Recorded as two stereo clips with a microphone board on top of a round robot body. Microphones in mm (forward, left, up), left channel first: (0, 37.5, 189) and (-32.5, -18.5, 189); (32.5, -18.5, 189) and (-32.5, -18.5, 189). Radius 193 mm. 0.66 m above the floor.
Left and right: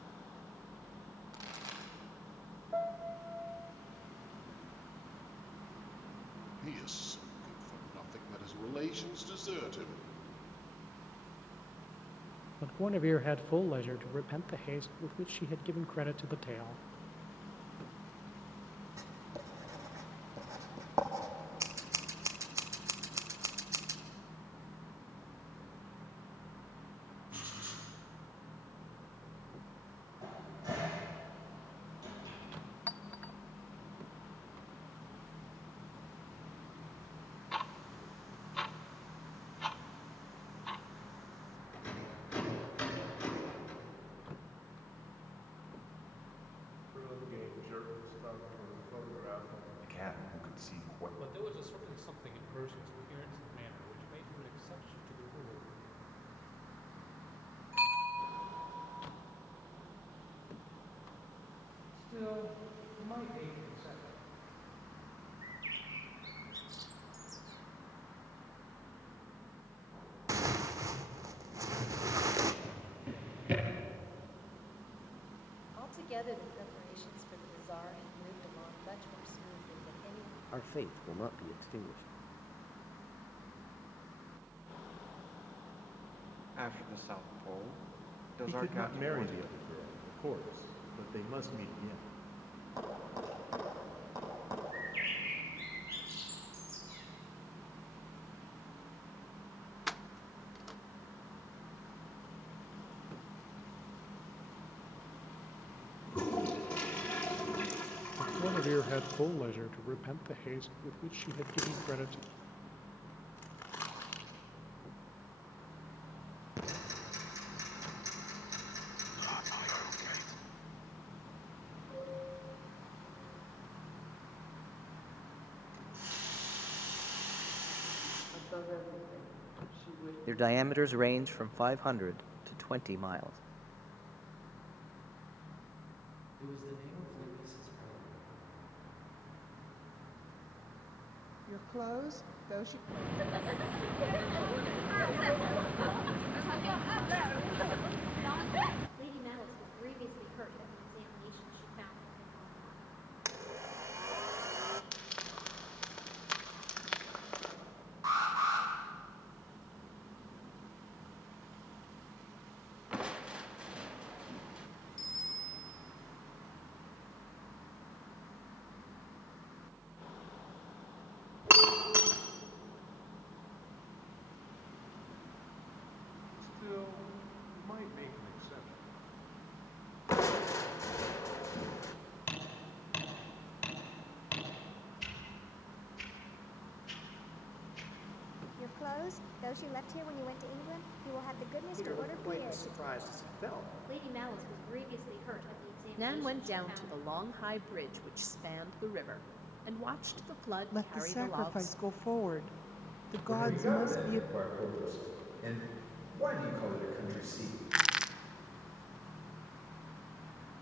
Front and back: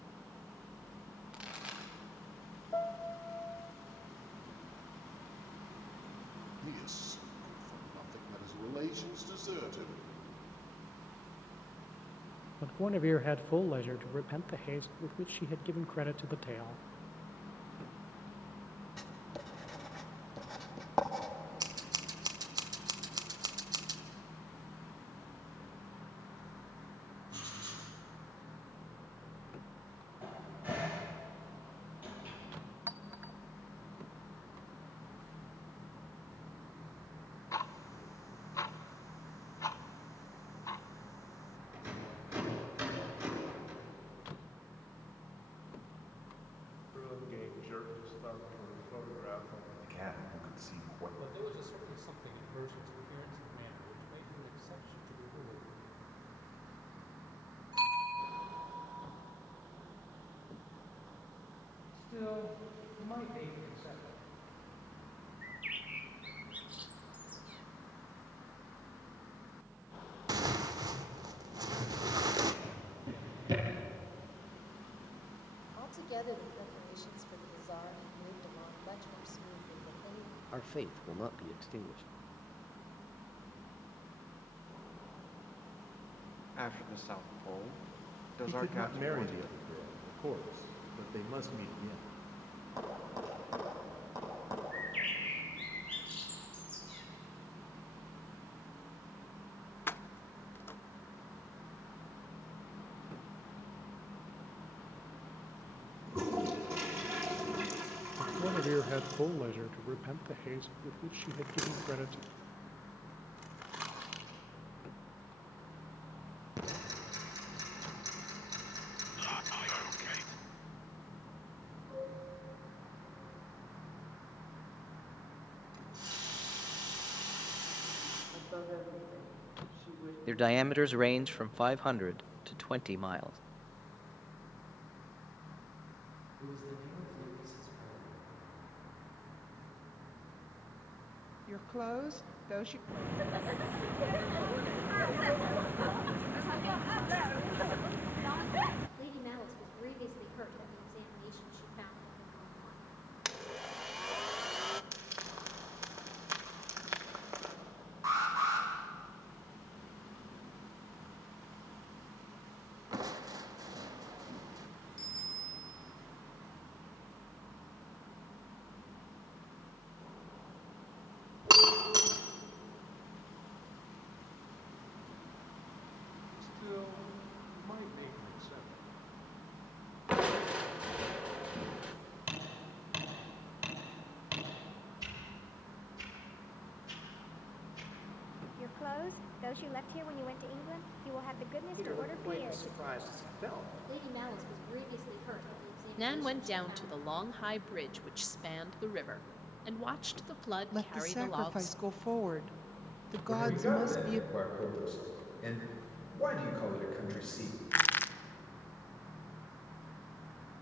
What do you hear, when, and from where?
1.3 s a pop: 105° right, 6 m
2.7 s a piano: 60° right, 3 m
6.6 s a man speaking: 155° left, 2.5 m
12.6 s a man speaking: 20° left, 0.8 m
19.0 s writing: 90° right, 2.5 m
21.6 s scissors: 165° right, 1.3 m
27.3 s writing: straight behind, 5.5 m
30.2 s a cupboard door: 115° right, 9.5 m
32.9 s a clink: 125° left, 0.6 m
37.5 s ticking: 25° right, 1.0 m
41.7 s a rattle: 135° left, 10 m
46.9 s a man speaking: 70° right, 4 m
49.8 s a man speaking: 140° left, 5 m
51.2 s a man speaking: 170° left, 3.5 m
57.7 s a bell: 175° right, 2.5 m
61.9 s a man speaking: 70° right, 4.5 m
65.4 s a bird: 115° right, 2.0 m
70.3 s tearing paper: 155° right, 0.9 m
72.6 s a drawer: 175° left, 5.5 m
75.8 s a woman speaking: 10° right, 1.8 m
80.5 s a man speaking: 70° left, 0.6 m
86.6 s a man speaking: 60° right, 1.8 m
88.5 s a man speaking: 155° right, 1.5 m
92.8 s tapping: 150° right, 8 m
94.7 s a bird: 70° right, 6.5 m
99.9 s keys jangling: 30° right, 0.6 m
106.1 s a toilet flushing: 130° left, 5 m
108.2 s a man speaking: 120° left, 0.9 m
111.2 s a bell: 120° left, 3.5 m
116.6 s ticking: 160° right, 9 m
119.2 s whispering: 60° left, 0.7 m
121.9 s a piano: 120° left, 6 m
125.7 s a running tap: 175° right, 5 m
128.3 s a woman speaking: 130° left, 4 m
130.3 s a man speaking: 105° right, 0.5 m
136.4 s a man speaking: 175° left, 6.5 m
141.5 s a woman speaking: 105° right, 1.2 m
142.9 s laughter: 165° right, 0.6 m
149.0 s a woman speaking: 55° right, 2.5 m
153.2 s a blender: 95° right, 1.2 m
154.9 s frying: 135° left, 2 m
158.0 s an alarm: 145° right, 7 m
162.9 s crushing: 165° left, 1.2 m
165.0 s a bicycle bell: 140° left, 8.5 m
171.4 s breaking glass: 175° right, 2 m
176.4 s a man speaking: 165° right, 2.5 m
180.1 s crushing: 105° left, 1.4 m
182.3 s hammering: 125° left, 6 m
185.0 s a whoosh: 150° left, 6 m
188.6 s a woman speaking: 50° left, 0.7 m
191.8 s a man speaking: 115° left, 2.5 m
193.9 s a woman speaking: straight behind, 2.5 m
196.0 s a woman speaking: 85° right, 1.1 m
200.7 s a woman speaking: 95° left, 0.8 m
203.3 s a man speaking: 80° right, 5 m
207.7 s crushing: 45° right, 1.1 m